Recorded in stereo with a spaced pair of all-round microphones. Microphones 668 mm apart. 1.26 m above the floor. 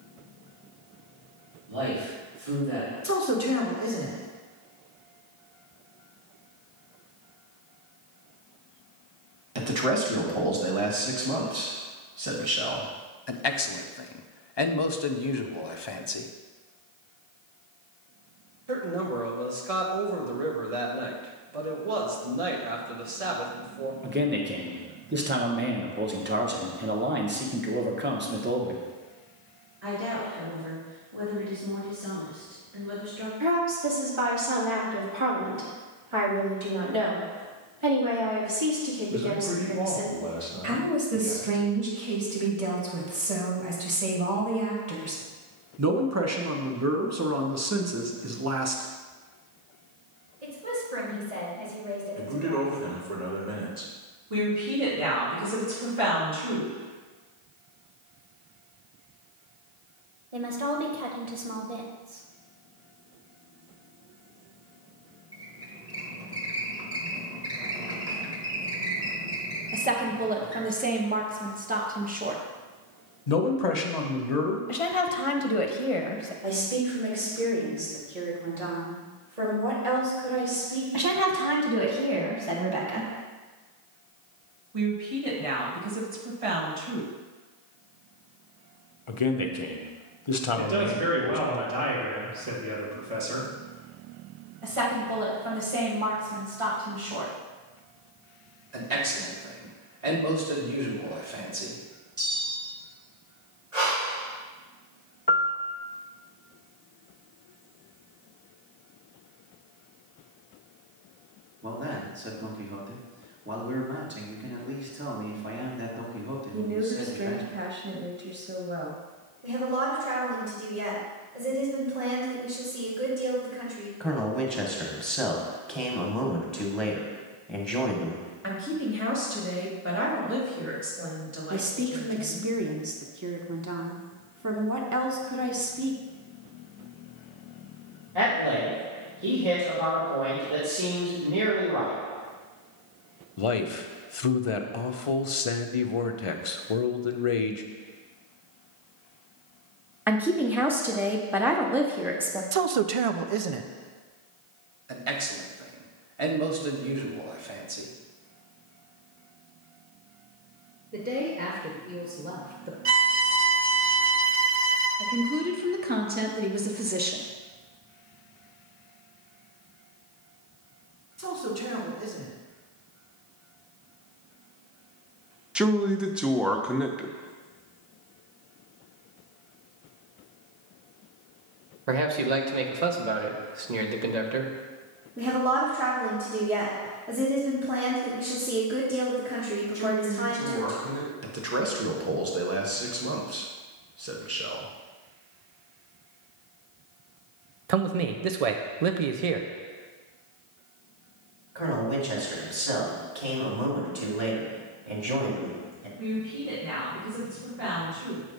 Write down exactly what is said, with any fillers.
Life, food that... It's also travel, isn't it? At the terrestrial poles, they last six months, said Michelle. An excellent thing, and most unusual, I fancy. A certain number of us got over the river that night, but it was the night after the Sabbath before... Again they came, this time a man opposing Tarzan, and a lion seeking to overcome Smith Oldwick. I doubt, however, whether it is more dishonest than whether struck... Perhaps this is by some act of Parliament. I really do not know. Anyway, I have ceased to kick against the citizen. How is this strange case to be dealt with so as to save all the actors? No impression on the nerves or on the senses is lasting. It's whispering, he said, as he raised it. I brooded over them for another minute. We repeat it now because of its profound truth. They must all be cut into small bits. A second bullet from the same marksman stopped him short. No impression on the nerve? I shan't have time to do it here. I speak from experience, the curate went on. From what else could I speak? I shan't have time to do it here, said Rebecca. We repeat it now because of its profound truth. Again they came. This time it does very well on the diagram, said the other professor. A second bullet from the same marksman stopped him short. An excellent thing, and most unusual, I fancy. Well then, said Don Quixote, while we're ranting, you can at least tell me if I am that Don Quixote who knew her strange, passionate nature so well. We have a lot of traveling to do yet, as it has been planned that we shall see a good deal of the country. Colonel Winchester himself came a moment or two later and joined them. I'm keeping house today, but I don't live here, exclaimed Delight. I speak from experience, the curate went on. From what else could I speak? At length, he hit upon a point that seemed nearly right. Life, through that awful sandy vortex, whirled in rage. I'm keeping house today, but I don't live here except... It's also terrible, isn't it? An excellent thing, and most unusual, I fancy. The day after the eels left, the... I concluded from the content that he was a physician. It's also terrible, isn't it? Generally, the two are connected. Perhaps you'd like to make a fuss about it, sneered the conductor. We have a lot of traveling to do yet, as it has been planned that we shall see a good deal of the country before it is time to... At the terrestrial poles, they last six months, said Michelle. Come with me, this way. Lippy is here. Colonel Winchester himself came a moment or two later and joined them. We repeat it now because of its profound truth.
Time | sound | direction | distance
1.7 | a man speaking | 55° right (ahead or behind) | 3 m
3.0 | a man speaking | 25° left (ahead or behind) | 1.4 m
9.6 | a man speaking | 55° right (ahead or behind) | 1.4 m
13.3 | a man speaking | 40° left (ahead or behind) | 0.6 m
18.7 | a man speaking | 60° right (ahead or behind) | 1.3 m
24.0 | a man speaking | 15° right (ahead or behind) | 1.0 m
29.8 | a woman speaking | 65° right (ahead or behind) | 2.5 m
33.4 | a woman speaking | 45° right (ahead or behind) | 2 m
39.1 | a man speaking | 60° right (ahead or behind) | 2 m
40.6 | a woman speaking | 65° right (ahead or behind) | 1.8 m
45.8 | a man speaking | 25° right (ahead or behind) | 0.8 m
50.4 | a woman speaking | 70° right (ahead or behind) | 2.5 m
52.2 | a man speaking | 75° right (ahead or behind) | 1.9 m
54.3 | a woman speaking | 50° right (ahead or behind) | 3 m
60.3 | a woman speaking | 60° right (ahead or behind) | 1.2 m
65.3 | a squeak | 5° right (ahead or behind) | 1.0 m
69.7 | a woman speaking | 15° right (ahead or behind) | 0.8 m
73.3 | a man speaking | 70° left (ahead or behind) | 0.9 m
74.7 | a woman speaking | 55° left (ahead or behind) | 0.8 m
76.4 | a woman speaking | 80° right | 3 m
80.9 | a woman speaking | 35° right (ahead or behind) | 1.4 m
84.7 | a woman speaking | 55° right (ahead or behind) | 1.4 m
89.1 | a man speaking | 50° left (ahead or behind) | 0.7 m
90.6 | a man speaking | 60° right (ahead or behind) | 2 m
94.6 | a woman speaking | 50° right (ahead or behind) | 1.4 m
98.7 | a man speaking | 80° right | 2.0 m
102.2 | a bell | 20° right (ahead or behind) | 1.0 m
103.7 | breathing | 70° right (ahead or behind) | 3 m
105.3 | a piano | 15° left (ahead or behind) | 0.5 m
111.6 | a man speaking | 15° right (ahead or behind) | 1.5 m
116.5 | a woman speaking | 15° right (ahead or behind) | 1.0 m
119.4 | a woman speaking | 70° right (ahead or behind) | 3 m
124.0 | a man speaking | centre (ahead or behind) | 1.2 m
128.4 | a woman speaking | 20° right (ahead or behind) | 1.9 m
131.5 | a woman speaking | 30° right (ahead or behind) | 0.8 m
138.2 | a man speaking | 65° right (ahead or behind) | 2 m
143.4 | a man speaking | 55° left (ahead or behind) | 0.6 m
150.1 | a woman speaking | 5° right (ahead or behind) | 0.8 m
152.5 | a man speaking | 55° right (ahead or behind) | 0.5 m
154.9 | a man speaking | 50° right (ahead or behind) | 1.0 m
160.9 | a woman speaking | 15° right (ahead or behind) | 1.0 m
162.8 | a violin | 65° right (ahead or behind) | 0.9 m
165.0 | a woman speaking | 15° right (ahead or behind) | 0.7 m
171.2 | a man speaking | 25° right (ahead or behind) | 1.8 m
175.6 | a man speaking | centre (ahead or behind) | 0.6 m
181.9 | a man speaking | 80° right | 1.0 m
185.2 | a woman speaking | 15° right (ahead or behind) | 1.6 m
189.7 | a man speaking | 45° right (ahead or behind) | 3 m
191.2 | a man speaking | 20° right (ahead or behind) | 1.0 m
197.7 | a man speaking | 65° right (ahead or behind) | 0.6 m
201.6 | a man speaking | 80° right | 2.5 m
206.0 | a woman speaking | 85° right | 2 m